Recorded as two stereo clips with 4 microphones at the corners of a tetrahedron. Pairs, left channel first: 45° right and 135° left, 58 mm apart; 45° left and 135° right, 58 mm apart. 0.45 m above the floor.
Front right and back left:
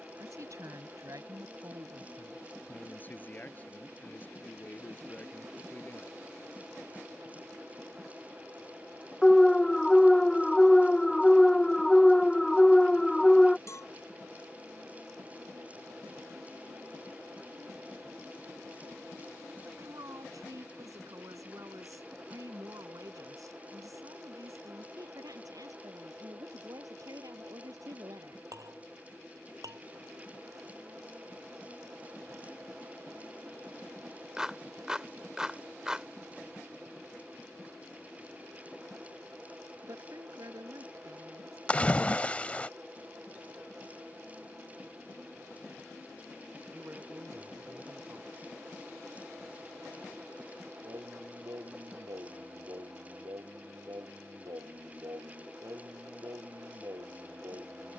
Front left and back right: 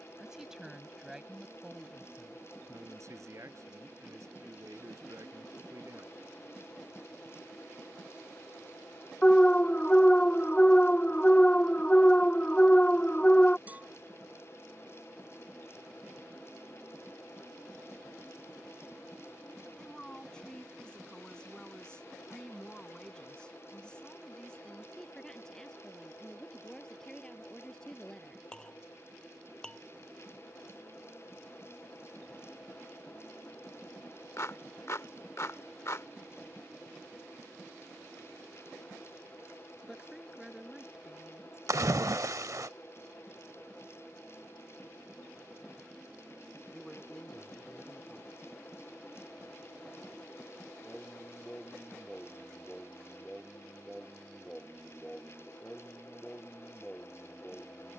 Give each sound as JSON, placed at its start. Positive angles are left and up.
{"t": 0.2, "sound": "a woman speaking", "azimuth_deg": 145}
{"t": 2.7, "sound": "a man speaking", "azimuth_deg": -100}
{"t": 9.2, "sound": "an alarm", "azimuth_deg": 25}
{"t": 13.7, "sound": "a cowbell", "azimuth_deg": -70}
{"t": 19.6, "sound": "a woman speaking", "azimuth_deg": 120}
{"t": 25.0, "sound": "a woman speaking", "azimuth_deg": 125}
{"t": 28.5, "sound": "a clink", "azimuth_deg": 120}
{"t": 34.4, "sound": "a clap", "azimuth_deg": 60}
{"t": 39.8, "sound": "a woman speaking", "azimuth_deg": 145}
{"t": 41.7, "sound": "a splash", "azimuth_deg": -110}
{"t": 46.7, "sound": "a man speaking", "azimuth_deg": 120}
{"t": 50.8, "sound": "singing", "azimuth_deg": 125}